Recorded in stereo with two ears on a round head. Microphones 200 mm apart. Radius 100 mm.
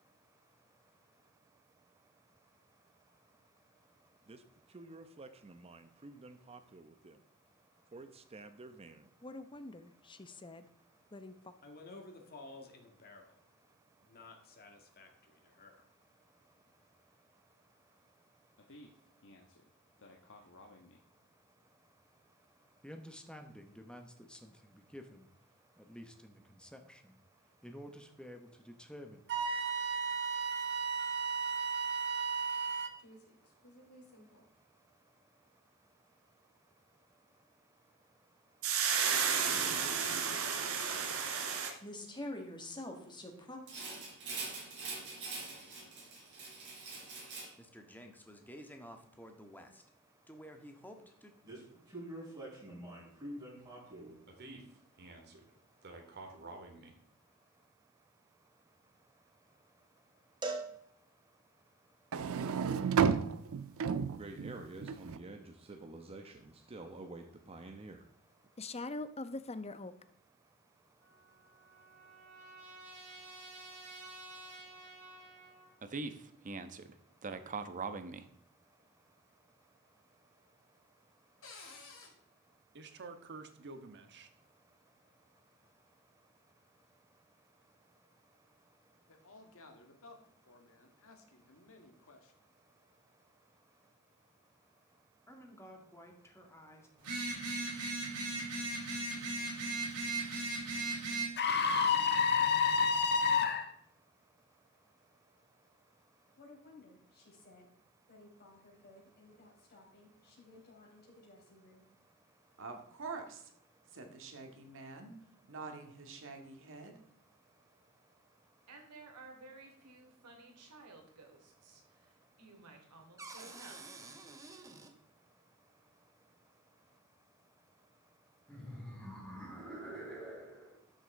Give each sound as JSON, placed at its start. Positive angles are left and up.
{"t": 4.2, "sound": "a man speaking", "side_deg": -25, "distance_m": 0.7}
{"t": 9.2, "sound": "a woman speaking", "side_deg": 20, "distance_m": 0.6}
{"t": 11.6, "sound": "a man speaking", "side_deg": 45, "distance_m": 1.7}
{"t": 18.6, "sound": "a man speaking", "side_deg": 60, "distance_m": 1.0}
{"t": 22.8, "sound": "a man speaking", "side_deg": 5, "distance_m": 0.9}
{"t": 29.3, "sound": "a flute", "side_deg": -50, "distance_m": 0.9}
{"t": 33.0, "sound": "a woman speaking", "side_deg": 70, "distance_m": 3.0}
{"t": 38.6, "sound": "frying", "side_deg": -65, "distance_m": 1.5}
{"t": 41.8, "sound": "a woman speaking", "side_deg": 20, "distance_m": 1.7}
{"t": 43.7, "sound": "a rattle", "side_deg": -55, "distance_m": 4.5}
{"t": 47.6, "sound": "a man speaking", "side_deg": 10, "distance_m": 1.2}
{"t": 51.4, "sound": "a man speaking", "side_deg": -20, "distance_m": 7.0}
{"t": 54.3, "sound": "a man speaking", "side_deg": -50, "distance_m": 2.5}
{"t": 60.4, "sound": "a cowbell", "side_deg": -20, "distance_m": 1.4}
{"t": 62.1, "sound": "a sliding door", "side_deg": -65, "distance_m": 0.6}
{"t": 64.2, "sound": "a man speaking", "side_deg": -25, "distance_m": 0.8}
{"t": 68.6, "sound": "a woman speaking", "side_deg": 30, "distance_m": 0.6}
{"t": 71.0, "sound": "a trumpet", "side_deg": -50, "distance_m": 5.5}
{"t": 75.8, "sound": "a man speaking", "side_deg": -35, "distance_m": 0.8}
{"t": 81.4, "sound": "a cupboard door", "side_deg": 65, "distance_m": 2.5}
{"t": 82.8, "sound": "a man speaking", "side_deg": -50, "distance_m": 1.1}
{"t": 89.1, "sound": "a man speaking", "side_deg": 65, "distance_m": 1.7}
{"t": 95.3, "sound": "a woman speaking", "side_deg": 15, "distance_m": 1.9}
{"t": 97.0, "sound": "a phone buzzing", "side_deg": -75, "distance_m": 4.0}
{"t": 101.4, "sound": "a scream", "side_deg": 50, "distance_m": 1.2}
{"t": 106.4, "sound": "a woman speaking", "side_deg": 45, "distance_m": 4.0}
{"t": 112.6, "sound": "a woman speaking", "side_deg": -60, "distance_m": 1.7}
{"t": 118.7, "sound": "a woman speaking", "side_deg": -80, "distance_m": 2.5}
{"t": 123.2, "sound": "a cupboard door", "side_deg": -15, "distance_m": 0.9}
{"t": 128.5, "sound": "laughter", "side_deg": 5, "distance_m": 4.0}